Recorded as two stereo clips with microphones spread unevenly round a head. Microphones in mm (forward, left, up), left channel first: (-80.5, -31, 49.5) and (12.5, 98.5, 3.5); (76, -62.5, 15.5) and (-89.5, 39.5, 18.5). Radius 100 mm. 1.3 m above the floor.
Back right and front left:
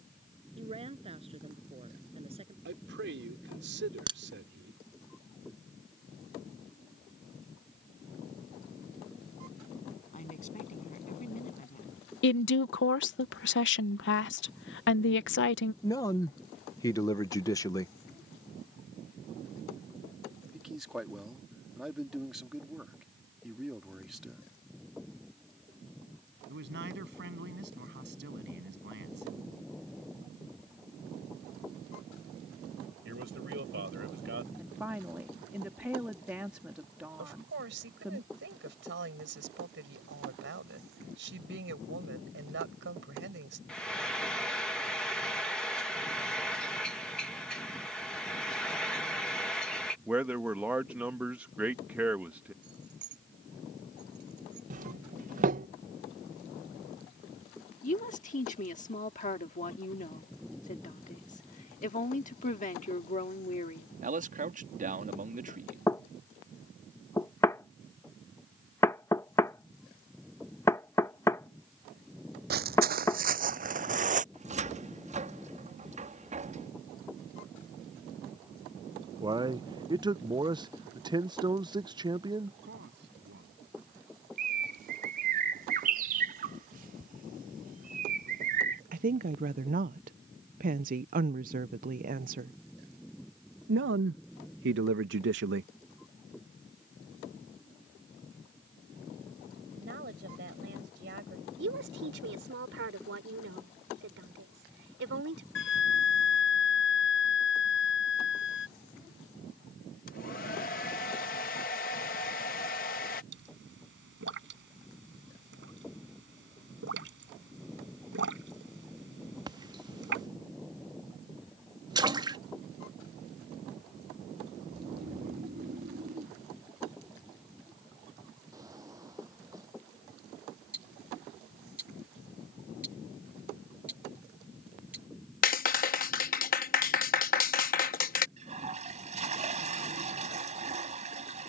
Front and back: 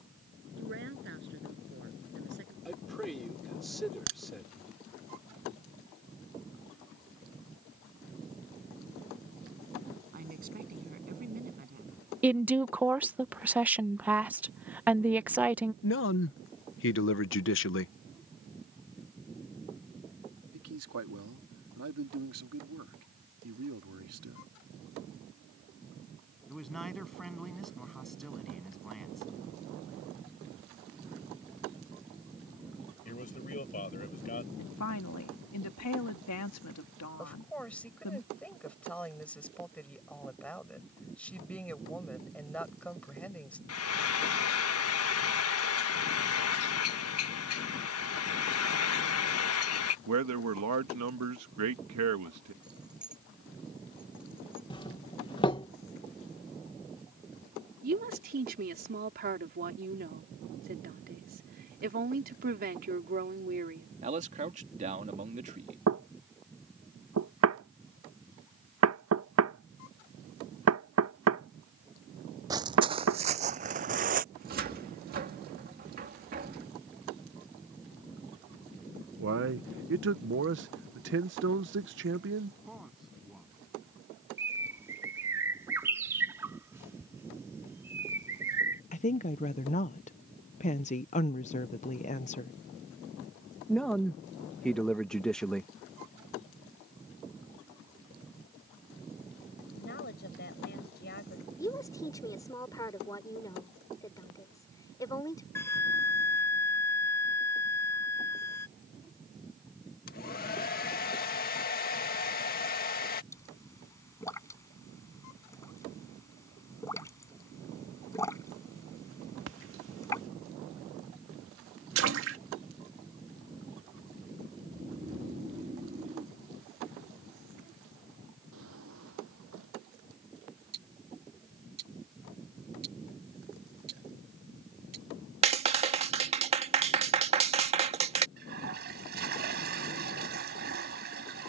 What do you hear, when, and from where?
0.6 s a woman speaking: 110° left
2.6 s a man speaking: 60° left
4.1 s a crack: 120° left
10.1 s a woman speaking: 165° right
12.2 s a woman speaking: 130° right
15.8 s a man speaking: 50° right
20.5 s a man speaking: 145° left
26.5 s a man speaking: 55° left
33.0 s a man speaking: 20° left
34.6 s a woman speaking: 30° right
37.2 s a woman speaking: 50° left
43.7 s frying: 40° right
50.1 s a man speaking: 140° left
52.6 s keys jangling: 65° left
54.7 s a doorbell: 35° left
57.8 s a woman speaking: 170° right
64.0 s a man speaking: 90° left
65.9 s knocking: 165° left
72.5 s footsteps: 80° left; by 74.2 s 100° left
74.3 s a cupboard door: 100° left
79.2 s a man speaking: 115° left
82.7 s a man speaking: 60° left
84.4 s a bird: 80° left
88.9 s a woman speaking: 25° left
93.7 s a man speaking: 55° left
99.7 s a woman speaking: 10° left
101.6 s a woman speaking: 45° left
105.5 s a flute: 110° right
110.1 s a hair dryer: 75° right
113.3 s a pop: 45° left
119.5 s a splash: 120° left
124.7 s snoring: 85° left
128.5 s a drawer: 125° left
130.7 s ticking: 135° left
135.4 s a clap: 150° right
138.4 s a toilet flushing: 105° left